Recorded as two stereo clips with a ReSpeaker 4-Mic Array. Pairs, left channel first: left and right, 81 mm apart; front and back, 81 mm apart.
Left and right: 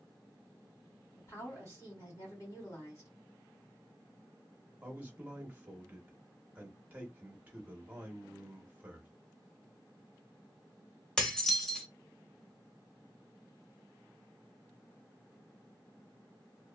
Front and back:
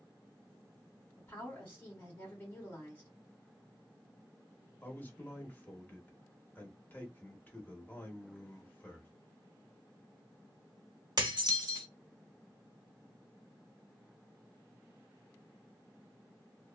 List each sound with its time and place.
1.2 s a woman speaking: 65° left, 1.7 m
4.8 s a man speaking: 40° right, 0.7 m
11.2 s dishes clattering: 170° left, 0.8 m